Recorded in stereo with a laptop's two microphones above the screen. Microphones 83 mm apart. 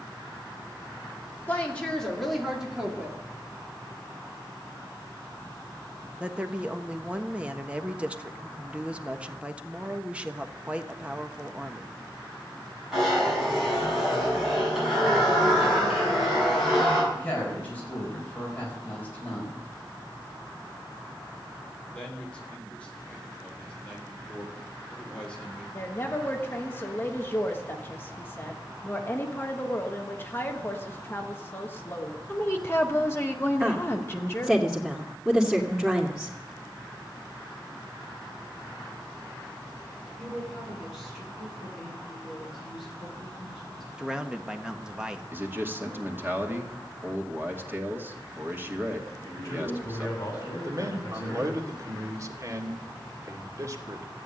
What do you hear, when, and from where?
1.5 s a woman speaking: 20° left (ahead or behind), 2.5 m; by 3.2 s 20° right (ahead or behind), 2.5 m
6.2 s a woman speaking: 15° right (ahead or behind), 1.3 m
12.9 s a zipper: 5° right (ahead or behind), 7 m
17.1 s a woman speaking: 20° left (ahead or behind), 4.5 m
21.9 s a man speaking: 15° left (ahead or behind), 3 m
25.7 s a woman speaking: 25° left (ahead or behind), 1.3 m
32.3 s a woman speaking: 20° left (ahead or behind), 1.7 m
33.6 s a woman speaking: 5° right (ahead or behind), 2 m
40.2 s a woman speaking: 5° right (ahead or behind), 9 m
44.0 s a man speaking: 10° right (ahead or behind), 1.3 m
45.3 s a man speaking: 25° right (ahead or behind), 2.5 m
49.1 s a man speaking: 35° left (ahead or behind), 5.5 m
50.5 s a man speaking: 40° right (ahead or behind), 2 m